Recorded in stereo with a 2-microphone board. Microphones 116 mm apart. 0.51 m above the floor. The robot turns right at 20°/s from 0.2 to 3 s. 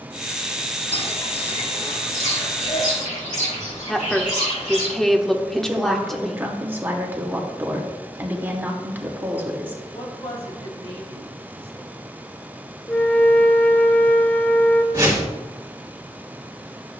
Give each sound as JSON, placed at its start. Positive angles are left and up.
{"t": 0.9, "sound": "footsteps", "side_deg": 60, "distance_m": 1.2}
{"t": 3.9, "sound": "a woman speaking", "side_deg": 5, "distance_m": 1.0}
{"t": 5.5, "sound": "a woman speaking", "side_deg": -20, "distance_m": 1.6}
{"t": 9.9, "sound": "a woman speaking", "side_deg": 60, "distance_m": 3.5}
{"t": 12.9, "sound": "a flute", "side_deg": 15, "distance_m": 0.6}
{"t": 14.9, "sound": "a whoosh", "side_deg": -30, "distance_m": 1.9}